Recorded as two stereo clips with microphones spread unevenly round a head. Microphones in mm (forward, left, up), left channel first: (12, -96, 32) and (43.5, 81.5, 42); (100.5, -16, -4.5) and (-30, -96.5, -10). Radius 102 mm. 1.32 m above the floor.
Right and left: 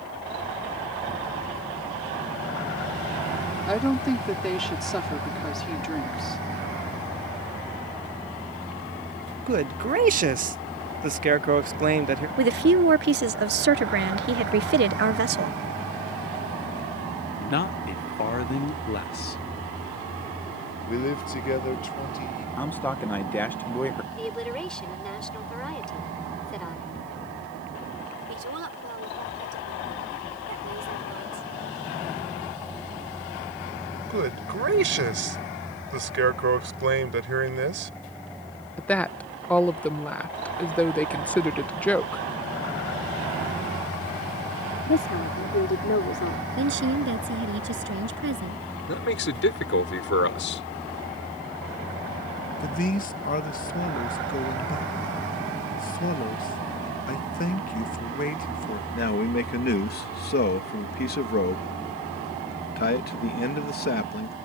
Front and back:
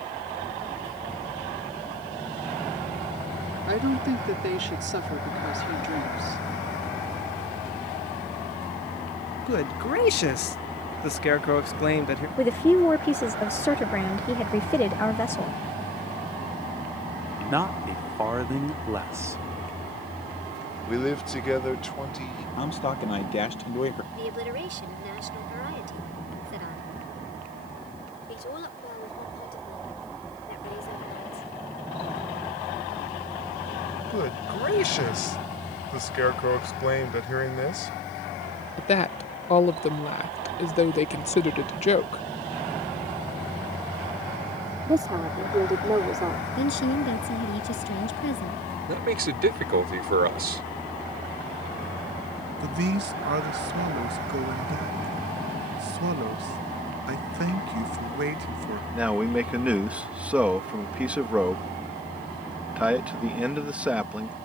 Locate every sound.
3.7 s a woman speaking: 170° left
9.5 s a man speaking: 40° left
12.4 s a woman speaking: 110° left
17.4 s a man speaking: 75° right
20.9 s a man speaking: 55° right
22.6 s a man speaking: 20° right
24.1 s a woman speaking: 175° left
28.3 s a woman speaking: 80° left
34.1 s a man speaking: 60° left
38.8 s a woman speaking: 15° right
44.9 s a woman speaking: 85° right
46.6 s a woman speaking: 60° left
48.9 s a man speaking: 130° right
52.6 s a man speaking: 150° right
58.9 s a man speaking: 65° right